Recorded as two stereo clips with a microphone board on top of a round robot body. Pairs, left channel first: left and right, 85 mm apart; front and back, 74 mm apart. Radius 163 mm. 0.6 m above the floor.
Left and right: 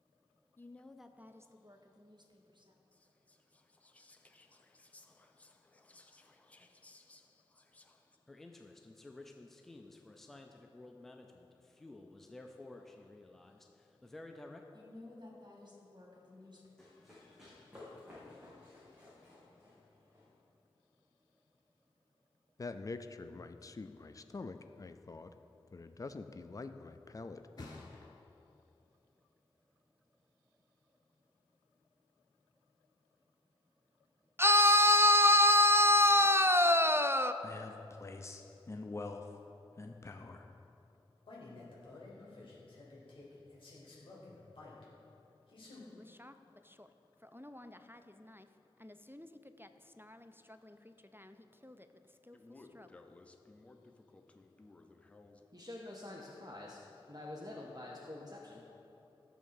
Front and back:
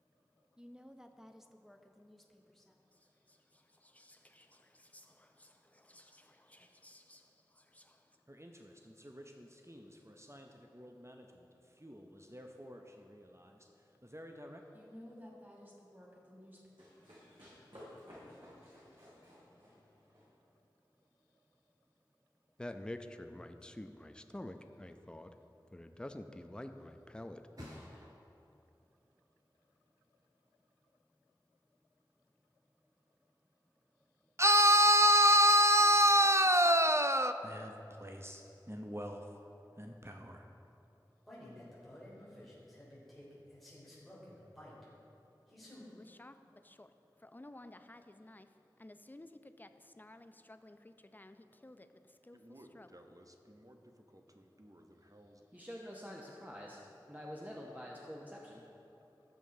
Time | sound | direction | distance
0.6 | a woman speaking | 115° left | 0.8 m
2.9 | whispering | 40° left | 1.1 m
8.3 | a man speaking | 175° left | 0.9 m
14.7 | a woman speaking | 120° right | 3 m
16.8 | running footsteps | 175° left | 3.5 m
22.6 | a man speaking | 75° left | 0.7 m
27.6 | a thud | 135° left | 1.0 m
34.4 | a scream | 145° right | 0.7 m
37.4 | a man speaking | 140° left | 0.8 m
41.3 | a man speaking | 90° left | 3.5 m
45.9 | a woman speaking | 45° right | 0.7 m
52.3 | a man speaking | 165° left | 1.0 m
55.5 | a man speaking | 115° right | 1.1 m